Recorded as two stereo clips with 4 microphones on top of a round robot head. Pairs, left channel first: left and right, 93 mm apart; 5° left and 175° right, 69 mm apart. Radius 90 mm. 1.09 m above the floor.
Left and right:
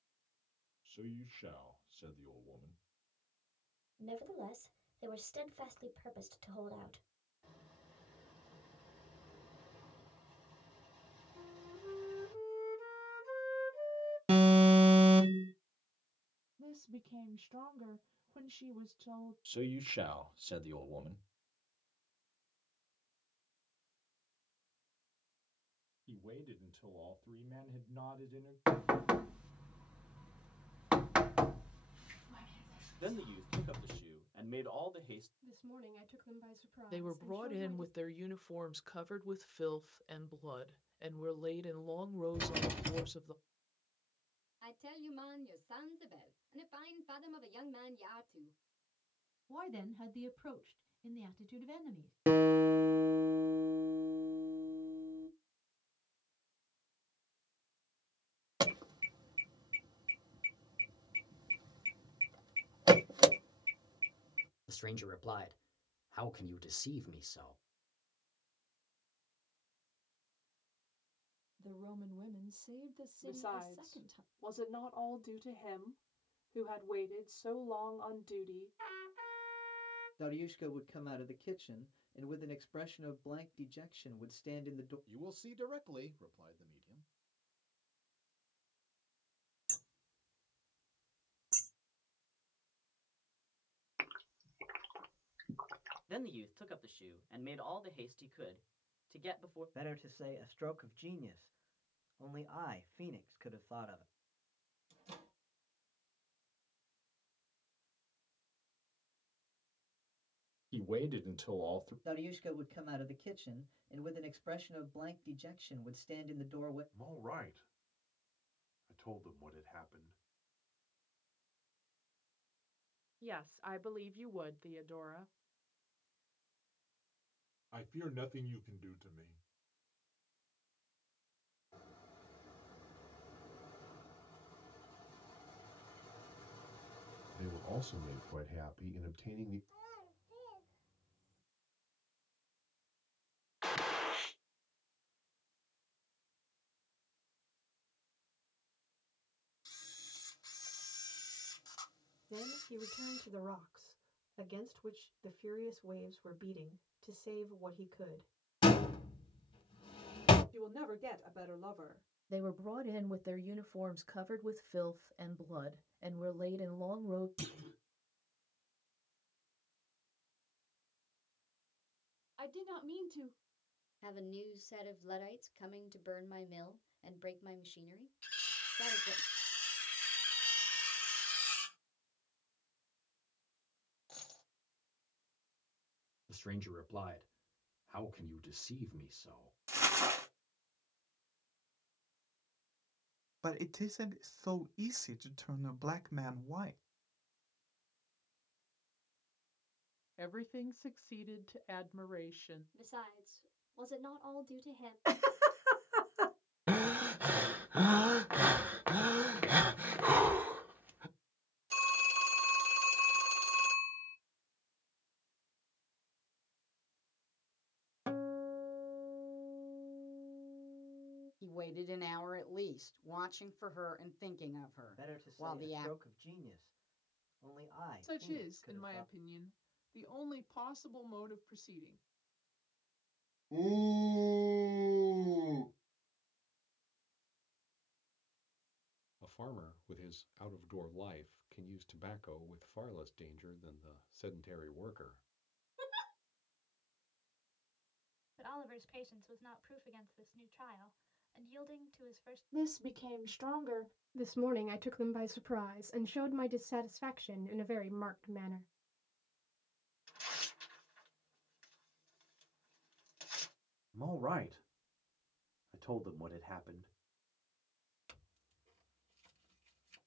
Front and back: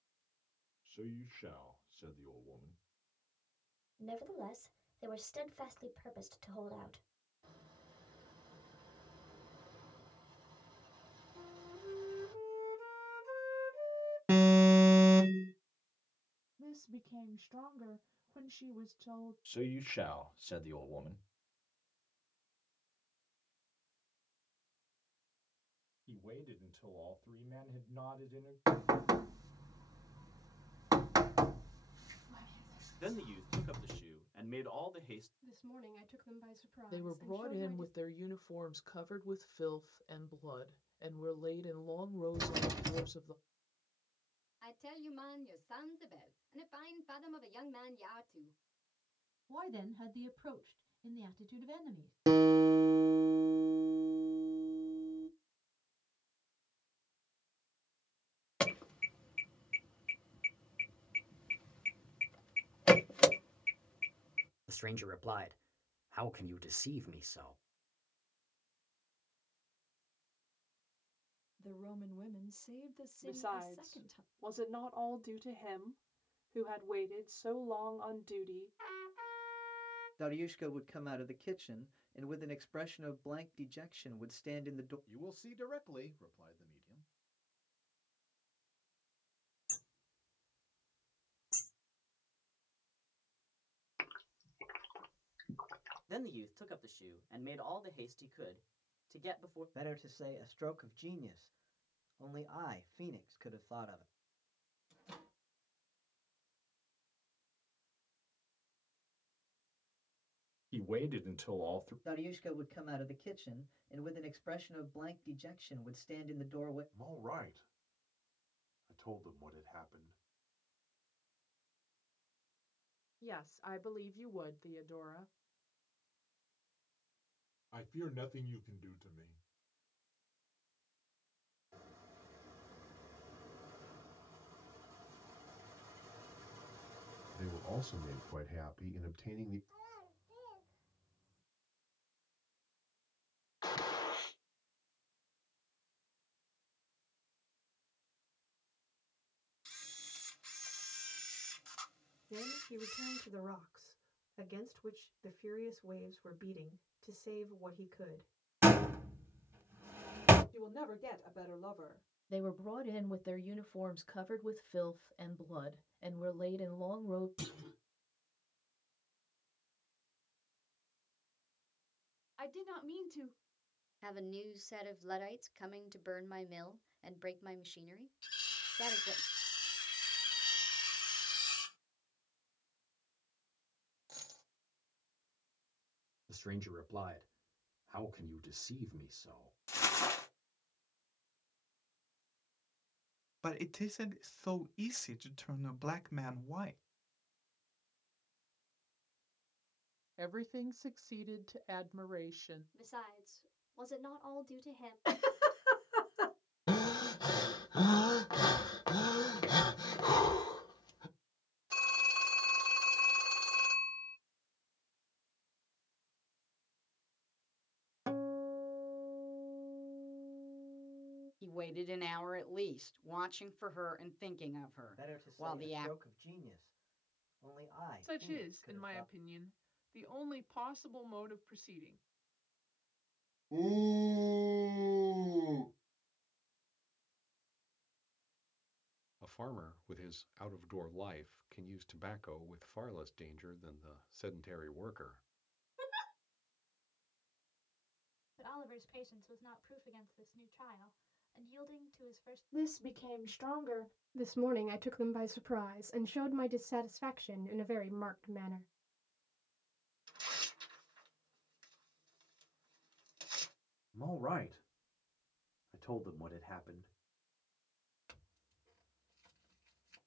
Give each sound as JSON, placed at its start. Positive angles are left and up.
{"t": 0.8, "sound": "a man speaking", "azimuth_deg": -100, "distance_m": 0.9}
{"t": 4.0, "sound": "a woman speaking", "azimuth_deg": -90, "distance_m": 1.4}
{"t": 7.4, "sound": "a squeak", "azimuth_deg": -175, "distance_m": 1.3}
{"t": 11.3, "sound": "a flute", "azimuth_deg": -150, "distance_m": 0.8}
{"t": 14.3, "sound": "an alarm", "azimuth_deg": -105, "distance_m": 0.7}
{"t": 16.6, "sound": "a woman speaking", "azimuth_deg": -115, "distance_m": 0.5}
{"t": 19.4, "sound": "a man speaking", "azimuth_deg": -65, "distance_m": 0.7}
{"t": 26.1, "sound": "a man speaking", "azimuth_deg": -140, "distance_m": 1.2}
{"t": 28.7, "sound": "knocking", "azimuth_deg": -165, "distance_m": 0.6}
{"t": 33.0, "sound": "a man speaking", "azimuth_deg": -90, "distance_m": 1.2}
{"t": 35.4, "sound": "a woman speaking", "azimuth_deg": -95, "distance_m": 1.5}
{"t": 36.9, "sound": "a woman speaking", "azimuth_deg": 0, "distance_m": 0.6}
{"t": 42.3, "sound": "a rattle", "azimuth_deg": -160, "distance_m": 1.4}
{"t": 44.6, "sound": "a woman speaking", "azimuth_deg": -75, "distance_m": 1.3}
{"t": 49.5, "sound": "a woman speaking", "azimuth_deg": -165, "distance_m": 1.5}
{"t": 52.3, "sound": "a guitar", "azimuth_deg": -155, "distance_m": 0.6}
{"t": 58.6, "sound": "an alarm", "azimuth_deg": -65, "distance_m": 0.8}
{"t": 64.7, "sound": "a man speaking", "azimuth_deg": 135, "distance_m": 0.7}
{"t": 71.6, "sound": "a woman speaking", "azimuth_deg": -75, "distance_m": 0.9}
{"t": 73.2, "sound": "a woman speaking", "azimuth_deg": 125, "distance_m": 0.7}
{"t": 78.8, "sound": "a trumpet", "azimuth_deg": -90, "distance_m": 1.6}
{"t": 80.2, "sound": "a man speaking", "azimuth_deg": 105, "distance_m": 0.5}
{"t": 85.1, "sound": "a man speaking", "azimuth_deg": -65, "distance_m": 0.6}
{"t": 89.7, "sound": "hammering", "azimuth_deg": -45, "distance_m": 0.9}
{"t": 94.0, "sound": "a gasp", "azimuth_deg": -35, "distance_m": 0.8}
{"t": 96.1, "sound": "a man speaking", "azimuth_deg": -165, "distance_m": 0.9}
{"t": 99.8, "sound": "a man speaking", "azimuth_deg": -155, "distance_m": 0.7}
{"t": 104.9, "sound": "a microwave", "azimuth_deg": -90, "distance_m": 0.9}
{"t": 110.7, "sound": "a man speaking", "azimuth_deg": -125, "distance_m": 0.9}
{"t": 112.0, "sound": "a man speaking", "azimuth_deg": -75, "distance_m": 1.2}
{"t": 116.9, "sound": "a man speaking", "azimuth_deg": -165, "distance_m": 0.9}
{"t": 123.2, "sound": "a woman speaking", "azimuth_deg": -20, "distance_m": 0.6}
{"t": 127.7, "sound": "a man speaking", "azimuth_deg": -30, "distance_m": 0.8}
{"t": 131.7, "sound": "a squeak", "azimuth_deg": 155, "distance_m": 0.8}
{"t": 137.3, "sound": "a man speaking", "azimuth_deg": -95, "distance_m": 1.5}
{"t": 139.7, "sound": "a child speaking", "azimuth_deg": -100, "distance_m": 1.4}
{"t": 143.6, "sound": "a gunshot", "azimuth_deg": -5, "distance_m": 0.6}
{"t": 149.7, "sound": "a camera shutter", "azimuth_deg": 85, "distance_m": 0.9}
{"t": 152.3, "sound": "a woman speaking", "azimuth_deg": -125, "distance_m": 1.1}
{"t": 158.6, "sound": "a door slam", "azimuth_deg": 130, "distance_m": 0.8}
{"t": 160.5, "sound": "a woman speaking", "azimuth_deg": -40, "distance_m": 0.9}
{"t": 162.3, "sound": "a woman speaking", "azimuth_deg": -50, "distance_m": 0.6}
{"t": 167.4, "sound": "a clunk", "azimuth_deg": -90, "distance_m": 1.4}
{"t": 172.4, "sound": "a woman speaking", "azimuth_deg": -85, "distance_m": 0.9}
{"t": 174.0, "sound": "a woman speaking", "azimuth_deg": 100, "distance_m": 0.6}
{"t": 178.2, "sound": "cutlery clinking", "azimuth_deg": 15, "distance_m": 0.7}
{"t": 184.1, "sound": "a dropped coin", "azimuth_deg": 175, "distance_m": 0.6}
{"t": 186.3, "sound": "a man speaking", "azimuth_deg": -175, "distance_m": 0.8}
{"t": 189.7, "sound": "crumpling", "azimuth_deg": -35, "distance_m": 0.7}
{"t": 193.4, "sound": "a man speaking", "azimuth_deg": -85, "distance_m": 0.7}
{"t": 200.2, "sound": "a woman speaking", "azimuth_deg": 155, "distance_m": 0.5}
{"t": 202.7, "sound": "a woman speaking", "azimuth_deg": -80, "distance_m": 1.4}
{"t": 205.1, "sound": "a giggle", "azimuth_deg": -30, "distance_m": 0.7}
{"t": 206.7, "sound": "breathing", "azimuth_deg": -20, "distance_m": 0.6}
{"t": 211.7, "sound": "a phone ringing", "azimuth_deg": -100, "distance_m": 1.3}
{"t": 218.1, "sound": "a guitar", "azimuth_deg": -150, "distance_m": 0.7}
{"t": 221.4, "sound": "a woman speaking", "azimuth_deg": 80, "distance_m": 0.7}
{"t": 225.0, "sound": "a man speaking", "azimuth_deg": -135, "distance_m": 1.4}
{"t": 228.0, "sound": "a woman speaking", "azimuth_deg": 120, "distance_m": 1.0}
{"t": 233.5, "sound": "a shout", "azimuth_deg": -140, "distance_m": 0.6}
{"t": 239.2, "sound": "a man speaking", "azimuth_deg": 90, "distance_m": 0.5}
{"t": 245.8, "sound": "a giggle", "azimuth_deg": -105, "distance_m": 1.2}
{"t": 248.4, "sound": "a woman speaking", "azimuth_deg": -15, "distance_m": 1.2}
{"t": 252.5, "sound": "a woman speaking", "azimuth_deg": -45, "distance_m": 0.9}
{"t": 254.2, "sound": "a woman speaking", "azimuth_deg": -140, "distance_m": 0.5}
{"t": 260.1, "sound": "tearing paper", "azimuth_deg": -170, "distance_m": 1.3}
{"t": 263.9, "sound": "a man speaking", "azimuth_deg": -45, "distance_m": 0.6}
{"t": 268.1, "sound": "a clink", "azimuth_deg": -105, "distance_m": 1.2}